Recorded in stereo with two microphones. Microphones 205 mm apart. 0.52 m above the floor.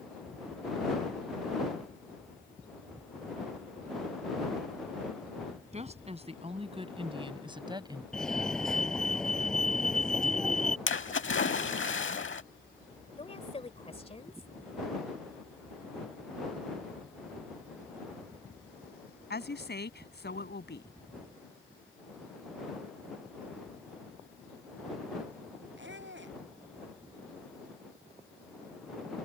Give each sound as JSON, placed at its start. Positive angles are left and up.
{"t": 5.7, "sound": "a woman speaking", "side_deg": -35}
{"t": 8.1, "sound": "a fire alarm", "side_deg": 5}
{"t": 10.9, "sound": "a splash", "side_deg": 70}
{"t": 13.2, "sound": "a woman speaking", "side_deg": 30}
{"t": 19.3, "sound": "a woman speaking", "side_deg": 55}
{"t": 25.8, "sound": "a squeak", "side_deg": -65}